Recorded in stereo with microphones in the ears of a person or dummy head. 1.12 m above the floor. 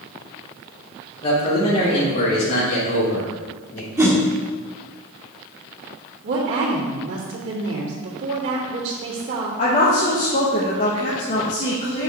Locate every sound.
1.2 s a man speaking: 30° left (ahead or behind), 3 m; by 3.9 s 80° left, 3 m
4.0 s a whoosh: 10° right (ahead or behind), 1.3 m
6.2 s a woman speaking: 70° right (ahead or behind), 2.5 m
9.6 s a woman speaking: 45° left (ahead or behind), 1.2 m